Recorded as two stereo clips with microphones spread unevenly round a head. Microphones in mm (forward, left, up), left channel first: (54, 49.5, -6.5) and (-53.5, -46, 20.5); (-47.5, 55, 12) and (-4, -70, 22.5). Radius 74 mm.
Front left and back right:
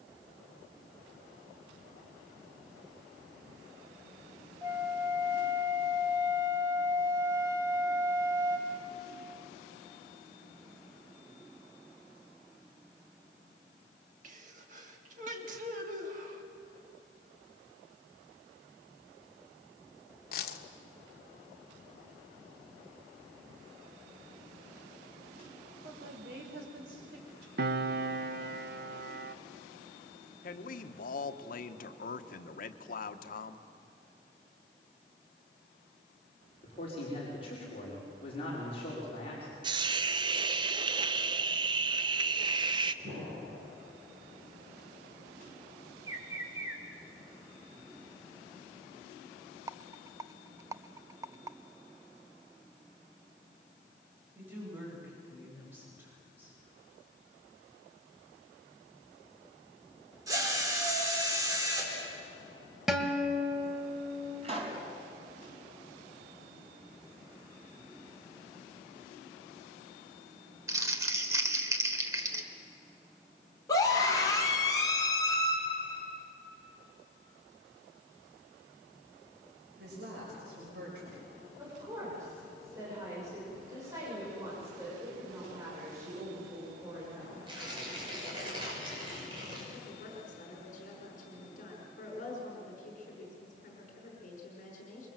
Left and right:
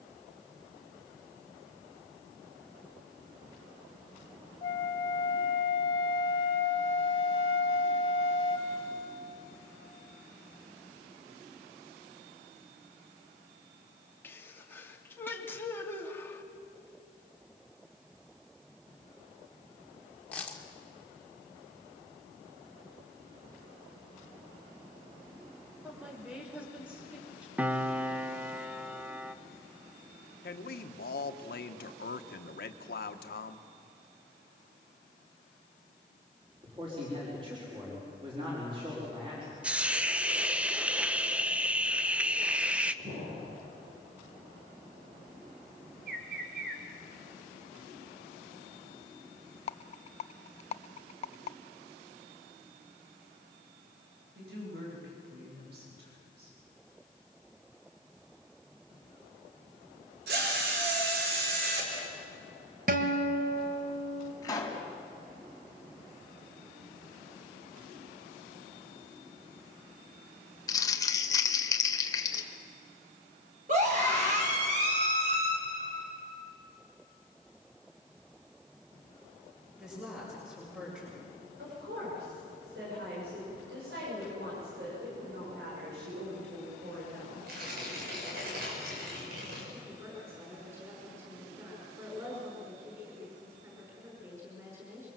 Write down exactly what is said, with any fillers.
Can we maul plane to Earth in the Red Cloud, Tom? The force he had the church for him was not in the shoulders by accident. You do murder people you know sometimes. This last was Bertram. Of course, said Hyacinth, deciding at once that it would not matter if she only told Cora that much. It works, whatever she that much can be done. There was one of the future reasons for her therapy to imagination.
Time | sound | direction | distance
4.6 | a flute | 160° left | 2.0 m
14.2 | a sneeze | 175° right | 3 m
20.3 | a dropped coin | 25° left | 1.6 m
25.8 | a woman speaking | 150° right | 5 m
27.6 | a piano | 150° right | 1.0 m
30.4 | a man speaking | 80° left | 1.3 m
36.6 | a man speaking | 10° right | 5 m
39.6 | a hiss | 140° right | 0.7 m
43.0 | an explosion | 115° right | 6.5 m
46.1 | a bird | 75° right | 3 m
49.7 | a rattle | 150° left | 0.6 m
54.4 | a woman speaking | 60° right | 9.5 m
60.3 | a drill | 70° right | 4 m
62.9 | a guitar | 55° right | 2.5 m
64.4 | a pop | 175° left | 5 m
70.7 | crumpling | 170° left | 1.7 m
73.7 | a scream | 25° right | 6.5 m
79.8 | a woman speaking | 155° right | 6.5 m
81.6 | a woman speaking | 65° right | 7.5 m
87.5 | tearing paper | 80° right | 8 m
89.7 | a woman speaking | straight ahead | 6 m